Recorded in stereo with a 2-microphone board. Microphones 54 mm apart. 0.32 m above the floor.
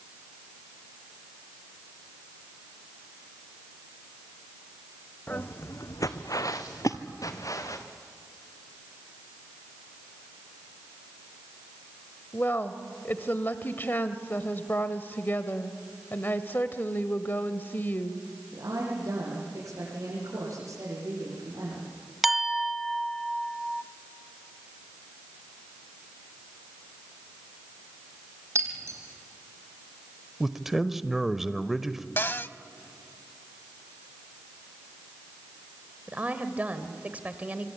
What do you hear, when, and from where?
5.3 s footsteps: 30° left (ahead or behind), 1.1 m; by 7.8 s 70° left (ahead or behind), 3.5 m
6.8 s a splash: 80° left, 1.2 m
12.3 s a woman speaking: 35° left (ahead or behind), 1.3 m
18.5 s a woman speaking: 70° right (ahead or behind), 8 m
22.2 s a clink: 5° right (ahead or behind), 1.1 m
28.6 s breaking glass: 55° right (ahead or behind), 4 m
30.4 s a man speaking: 5° right (ahead or behind), 0.9 m
32.2 s a cupboard door: 40° left (ahead or behind), 0.7 m
36.1 s a woman speaking: 30° right (ahead or behind), 1.6 m